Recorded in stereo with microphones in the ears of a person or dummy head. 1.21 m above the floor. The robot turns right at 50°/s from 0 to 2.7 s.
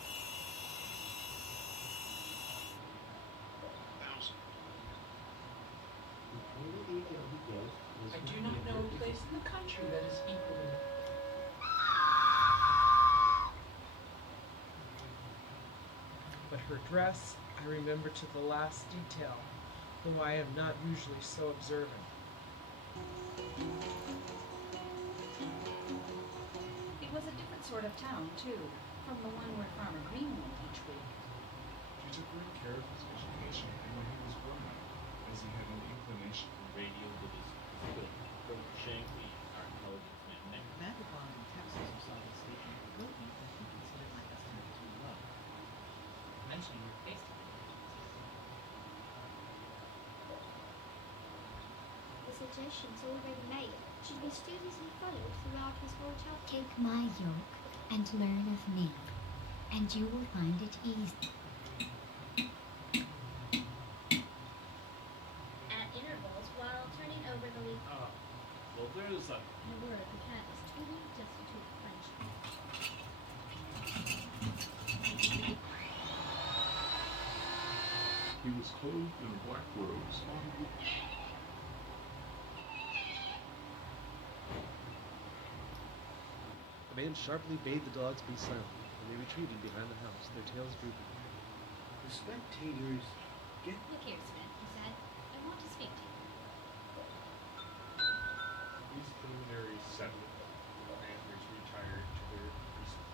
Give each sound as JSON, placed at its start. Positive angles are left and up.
{"t": 4.0, "sound": "a man speaking", "side_deg": -20, "distance_m": 0.9}
{"t": 6.3, "sound": "a man speaking", "side_deg": -20, "distance_m": 2.5}
{"t": 8.1, "sound": "a woman speaking", "side_deg": -25, "distance_m": 2.5}
{"t": 9.7, "sound": "a flute", "side_deg": 5, "distance_m": 1.0}
{"t": 11.6, "sound": "a scream", "side_deg": 15, "distance_m": 0.8}
{"t": 16.5, "sound": "a woman speaking", "side_deg": 55, "distance_m": 0.5}
{"t": 22.9, "sound": "a guitar", "side_deg": -50, "distance_m": 0.7}
{"t": 27.0, "sound": "a woman speaking", "side_deg": -5, "distance_m": 1.4}
{"t": 32.0, "sound": "a man speaking", "side_deg": -45, "distance_m": 1.9}
{"t": 36.6, "sound": "a man speaking", "side_deg": 10, "distance_m": 1.2}
{"t": 40.7, "sound": "a man speaking", "side_deg": 40, "distance_m": 1.3}
{"t": 46.4, "sound": "a man speaking", "side_deg": -75, "distance_m": 1.3}
{"t": 52.2, "sound": "a woman speaking", "side_deg": 35, "distance_m": 0.5}
{"t": 56.5, "sound": "a woman speaking", "side_deg": 80, "distance_m": 0.5}
{"t": 61.2, "sound": "tapping", "side_deg": 25, "distance_m": 1.1}
{"t": 65.7, "sound": "a woman speaking", "side_deg": -35, "distance_m": 2.0}
{"t": 67.8, "sound": "a man speaking", "side_deg": -15, "distance_m": 1.1}
{"t": 69.6, "sound": "a woman speaking", "side_deg": 35, "distance_m": 1.2}
{"t": 72.2, "sound": "a rattle", "side_deg": -55, "distance_m": 1.6}
{"t": 75.6, "sound": "a blender", "side_deg": -60, "distance_m": 1.1}
{"t": 78.4, "sound": "a man speaking", "side_deg": -15, "distance_m": 0.5}
{"t": 80.8, "sound": "a squeak", "side_deg": -55, "distance_m": 1.9}
{"t": 86.9, "sound": "a man speaking", "side_deg": -20, "distance_m": 0.5}
{"t": 92.0, "sound": "a man speaking", "side_deg": -10, "distance_m": 1.8}
{"t": 93.9, "sound": "a woman speaking", "side_deg": -35, "distance_m": 1.2}
{"t": 97.6, "sound": "a chime", "side_deg": -55, "distance_m": 1.4}
{"t": 98.9, "sound": "a man speaking", "side_deg": -5, "distance_m": 1.3}